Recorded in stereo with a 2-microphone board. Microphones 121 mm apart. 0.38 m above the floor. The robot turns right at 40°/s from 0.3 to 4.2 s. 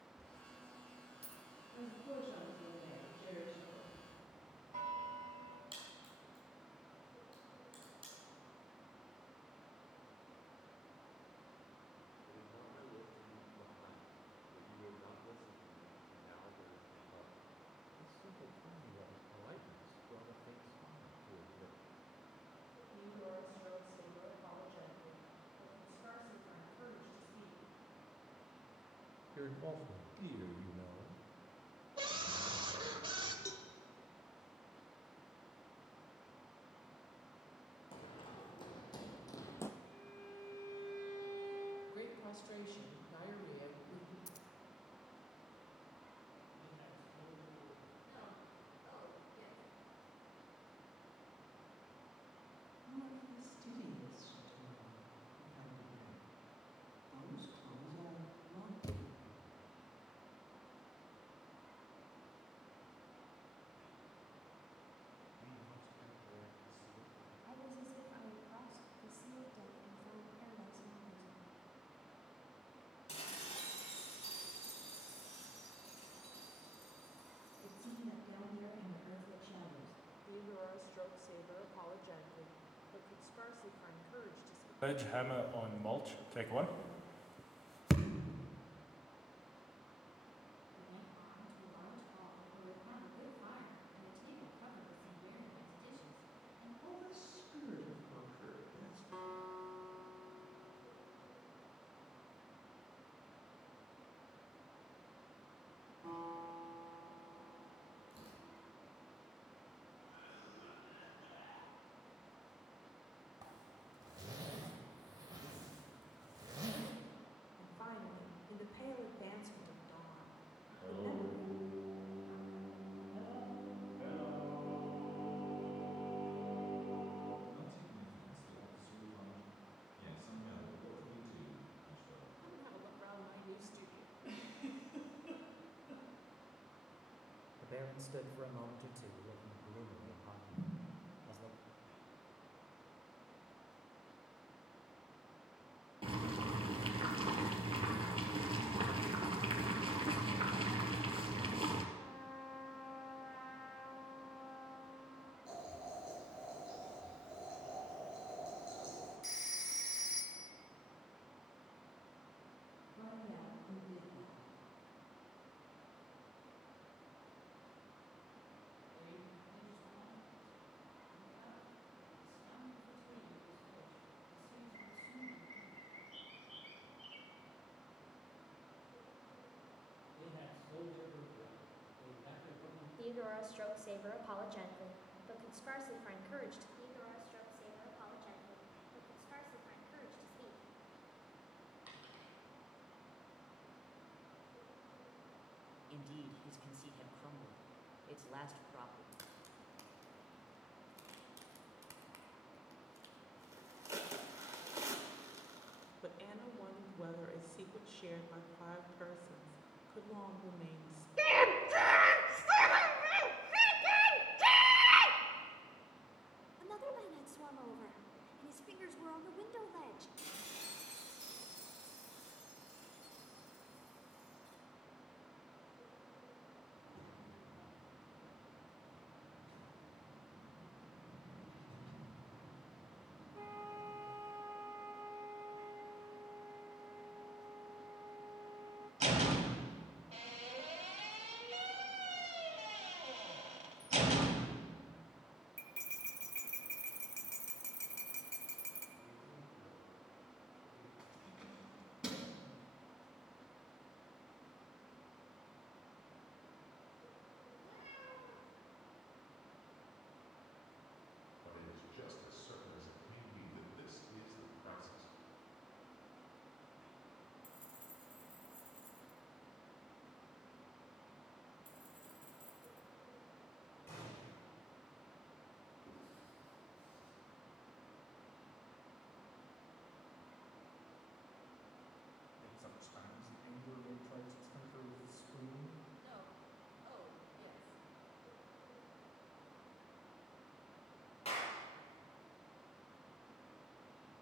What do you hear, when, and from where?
0.2 s a dropped coin: 20° right (ahead or behind), 2.5 m; by 1.4 s 65° right (ahead or behind), 2.5 m
1.7 s a woman speaking: 105° left, 4.5 m; by 3.9 s 170° right, 4.5 m
3.9 s a bell: 70° right (ahead or behind), 0.6 m; by 5.6 s 85° right, 0.6 m
5.7 s a crack: 45° right (ahead or behind), 5.5 m
12.3 s a man speaking: 30° left (ahead or behind), 0.9 m
18.0 s a man speaking: 30° right (ahead or behind), 0.8 m
22.9 s a woman speaking: 20° right (ahead or behind), 2.5 m
29.4 s a man speaking: 25° right (ahead or behind), 1.0 m
32.0 s a scream: 40° right (ahead or behind), 1.1 m
33.5 s a cowbell: 25° left (ahead or behind), 0.7 m
37.9 s running footsteps: 45° left (ahead or behind), 1.5 m; by 39.7 s 20° left (ahead or behind), 0.7 m
39.8 s a violin: 15° left (ahead or behind), 6.5 m
41.9 s a woman speaking: 35° left (ahead or behind), 1.6 m
44.3 s scissors: 30° left (ahead or behind), 0.6 m
46.6 s a man speaking: 55° right (ahead or behind), 3.5 m
48.0 s a woman speaking: 15° left (ahead or behind), 5.5 m
52.9 s a woman speaking: 30° right (ahead or behind), 3 m
58.8 s a thud: 30° left (ahead or behind), 0.7 m
65.4 s a man speaking: 20° right (ahead or behind), 1.7 m
67.5 s a woman speaking: 20° right (ahead or behind), 2.5 m
73.1 s dishes clattering: 60° left (ahead or behind), 1.7 m
77.6 s a woman speaking: 35° right (ahead or behind), 4 m
80.3 s a woman speaking: 25° left (ahead or behind), 0.8 m
84.8 s hammering: centre (ahead or behind), 0.9 m
90.8 s a woman speaking: 45° right (ahead or behind), 3 m
96.8 s a woman speaking: 10° right (ahead or behind), 3.5 m
99.1 s a guitar: 5° right (ahead or behind), 1.2 m
106.0 s a guitar: 10° right (ahead or behind), 4.5 m
108.1 s tearing paper: 45° right (ahead or behind), 5 m
110.0 s a cough: 70° left (ahead or behind), 2.5 m
113.4 s a zipper: 35° right (ahead or behind), 1.5 m
117.6 s a woman speaking: 30° left (ahead or behind), 1.6 m
120.7 s singing: 15° right (ahead or behind), 3 m
127.5 s a man speaking: 20° left (ahead or behind), 6 m
132.4 s a woman speaking: 30° right (ahead or behind), 1.4 m
134.2 s a giggle: 5° right (ahead or behind), 3 m
137.6 s a man speaking: 25° right (ahead or behind), 1.0 m
140.5 s a thud: 5° right (ahead or behind), 4 m
146.0 s boiling: 50° right (ahead or behind), 1.1 m
151.9 s a trumpet: 5° left (ahead or behind), 1.2 m
155.4 s boiling: 10° right (ahead or behind), 5.5 m
159.2 s a phone ringing: centre (ahead or behind), 1.8 m
163.0 s a woman speaking: 35° left (ahead or behind), 4 m
168.9 s a man speaking: 30° right (ahead or behind), 5.5 m
174.7 s a bird: 70° right (ahead or behind), 1.5 m
180.1 s a man speaking: 30° right (ahead or behind), 6 m
183.0 s a woman speaking: 5° right (ahead or behind), 1.1 m
186.8 s a woman speaking: 10° right (ahead or behind), 1.5 m
191.9 s a dropped coin: 15° right (ahead or behind), 2.5 m
195.9 s a man speaking: 10° right (ahead or behind), 0.9 m
199.1 s a crack: 25° right (ahead or behind), 1.1 m
206.0 s a woman speaking: 5° left (ahead or behind), 1.0 m
211.2 s a scream: 5° right (ahead or behind), 0.8 m
216.6 s a woman speaking: 5° right (ahead or behind), 0.8 m
220.2 s dishes clattering: 75° left (ahead or behind), 2.5 m
226.7 s a child speaking: 50° right (ahead or behind), 1.7 m
233.3 s a flute: 20° right (ahead or behind), 0.5 m
239.0 s a door slam: 65° right (ahead or behind), 1.6 m
245.6 s cutlery clinking: 25° left (ahead or behind), 0.6 m
249.0 s a man speaking: 25° right (ahead or behind), 5 m
251.0 s keys jangling: 5° right (ahead or behind), 2.0 m
257.6 s a cat meowing: 75° left (ahead or behind), 3 m
261.4 s a man speaking: 55° left (ahead or behind), 2 m
267.4 s keys jangling: 45° right (ahead or behind), 1.5 m
273.9 s a gunshot: 15° left (ahead or behind), 6 m
275.9 s writing: 15° left (ahead or behind), 6.5 m
282.4 s a man speaking: 30° left (ahead or behind), 2 m
286.0 s a woman speaking: 50° right (ahead or behind), 1.4 m
291.2 s a clap: 60° left (ahead or behind), 3 m